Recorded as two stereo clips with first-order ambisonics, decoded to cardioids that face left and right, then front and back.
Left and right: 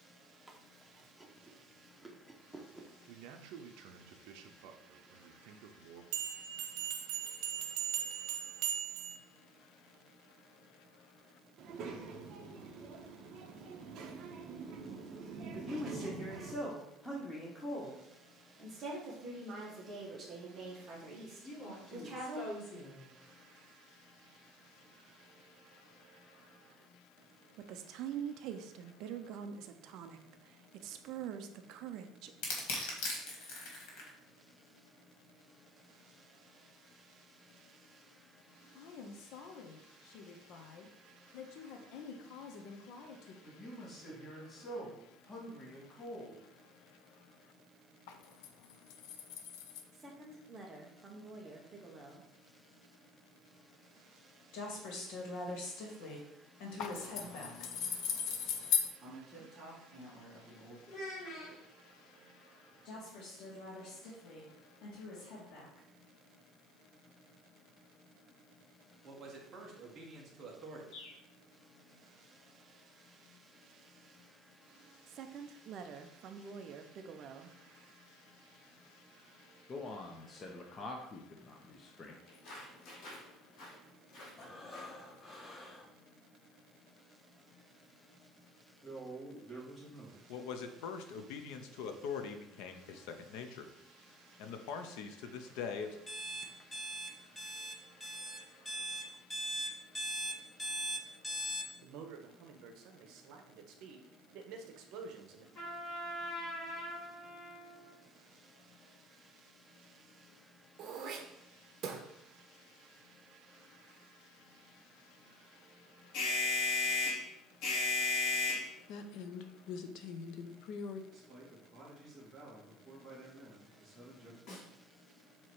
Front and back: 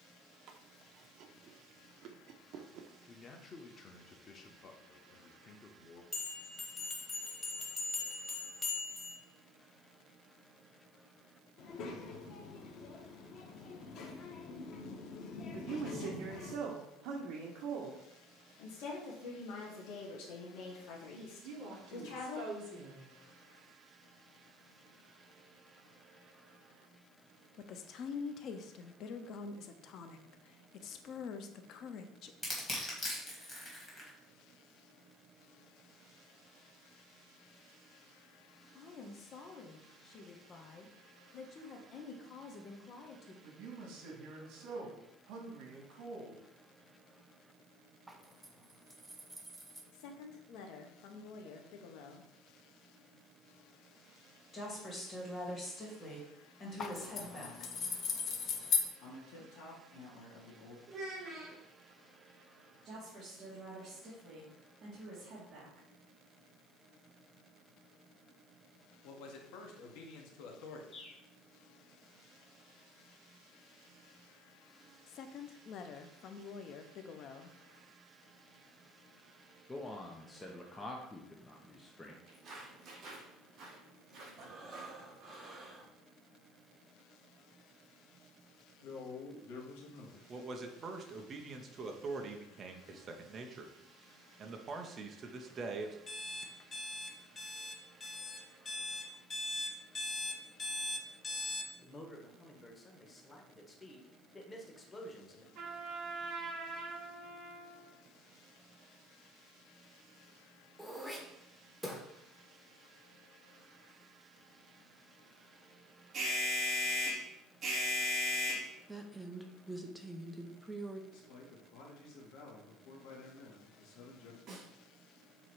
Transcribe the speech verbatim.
We naturally turn to Bishop Butler when we think of war. But you would sit here and sew, hungry and cold. Instead of the thirty miles a day which they had made farther east, you ought to travel. With this tiny taste of bitter gum is a tonic. It spurs the courage. I am sorry, she replied, that you have any cause of inquietude. But you must sit here and sew, hungry and cold. Second letter from Lawyer Bigelow. Jasper stood rather stiffly and threw his head back. On the tip-top antler of the old... Mama. Jasper stood rather stiffly and threw his head back. What was at first obedience to authority? Second letter from Lawyer Bigelow. Go on, said Lecoq, who could not restrain. No, there was another. What was at first obedience to authority became a second nature, and the Parsis to this day. The motor of the Hummingbird suddenly slackened its speed. It missed explosions. Was attained in a priori. Despite the prodigies of valor performed by their men, the son of Joseph.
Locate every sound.
0.5 s chewing: 175° right, 0.7 m
3.1 s a man speaking: 65° right, 0.8 m
6.1 s a bell: 70° right, 1.2 m
11.6 s a child speaking: 40° right, 1.2 m
15.5 s a man speaking: 165° left, 0.9 m
18.6 s a woman speaking: 25° right, 1.9 m
21.4 s a woman speaking: 150° left, 3.5 m
27.6 s a woman speaking: 50° right, 0.7 m
32.4 s crushing: 75° left, 2.0 m
38.8 s a woman speaking: 60° left, 0.7 m
43.4 s a man speaking: 155° left, 2 m
48.1 s a zipper: 95° left, 0.6 m
49.9 s a woman speaking: 10° right, 1.2 m
54.5 s a woman speaking: 70° left, 1.9 m
56.8 s a zipper: 55° left, 0.6 m
59.0 s a man speaking: 20° right, 2.0 m
60.9 s a child speaking: 125° left, 3 m
62.8 s a woman speaking: 125° left, 2 m
69.0 s a man speaking: 20° right, 1.5 m
70.9 s a bird: 60° left, 1.0 m
75.1 s a woman speaking: 40° right, 0.6 m
79.7 s a man speaking: 65° left, 0.6 m
82.3 s footsteps: 110° left, 3 m; by 85.4 s 135° left, 4 m
84.4 s breathing: 140° left, 3 m
88.8 s a man speaking: 5° right, 1.9 m
90.3 s a man speaking: 110° left, 0.8 m
96.1 s an alarm clock: 30° left, 0.8 m
101.8 s a man speaking: 70° right, 1.0 m
105.5 s a trumpet: 135° left, 3.5 m
110.8 s throat clearing: 85° right, 1.0 m
116.1 s an alarm: 115° left, 2.5 m
118.9 s a woman speaking: 90° left, 0.7 m
121.1 s a man speaking: 15° right, 2 m
124.5 s a snare drum: 120° left, 3 m